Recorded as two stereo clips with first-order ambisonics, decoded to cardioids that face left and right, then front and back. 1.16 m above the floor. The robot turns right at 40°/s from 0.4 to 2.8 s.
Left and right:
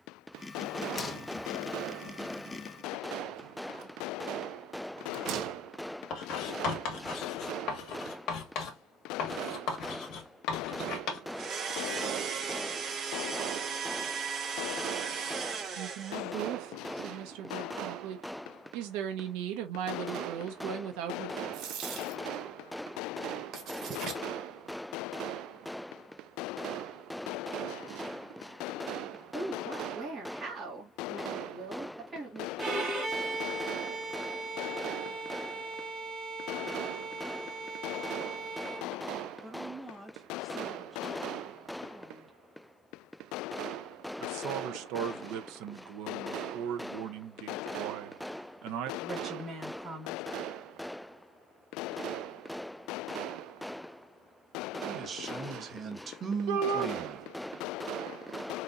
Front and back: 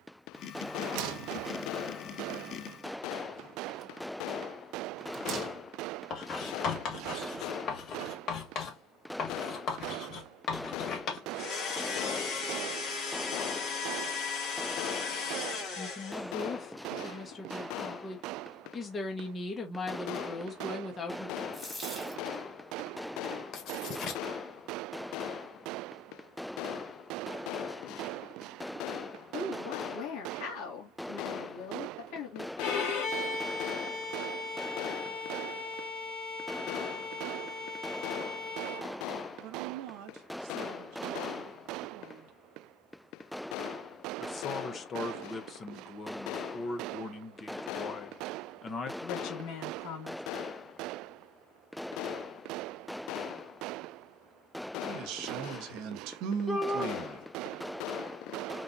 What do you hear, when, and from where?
0.8 s a rattle: 155° left, 0.8 m; by 5.7 s 125° right, 0.8 m
6.1 s writing: 50° left, 1.8 m
11.3 s a blender: 45° right, 2.5 m
15.8 s a woman speaking: 70° right, 1.1 m
21.5 s a dropped coin: 85° right, 1.8 m
23.5 s writing: 40° right, 1.5 m
29.3 s a woman speaking: 15° right, 2.5 m
32.6 s a violin: 20° right, 3 m
39.4 s a woman speaking: 170° right, 1.1 m
44.2 s a man speaking: 65° right, 1.0 m
49.0 s a woman speaking: 10° right, 3.5 m
54.9 s a man speaking: 155° right, 1.5 m
56.5 s a shout: 95° right, 1.6 m